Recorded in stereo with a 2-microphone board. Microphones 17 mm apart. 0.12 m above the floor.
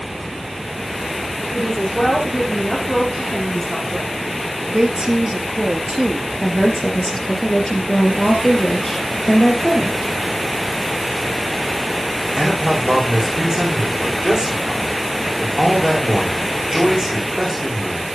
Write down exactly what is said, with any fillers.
It is as well to give them enough rope to hang yourself with. Great seas of coral, too. I heard that this is cultivation growing awfully rich, and I couldn't. Annapont Mountain is Queensland was just fine. And all that morning, Joyce requested me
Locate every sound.
1.5 s a woman speaking: 15° left (ahead or behind), 7 m
4.7 s a woman speaking: 55° right (ahead or behind), 3 m
6.4 s a woman speaking: 30° left (ahead or behind), 3 m
12.4 s a man speaking: 40° right (ahead or behind), 8 m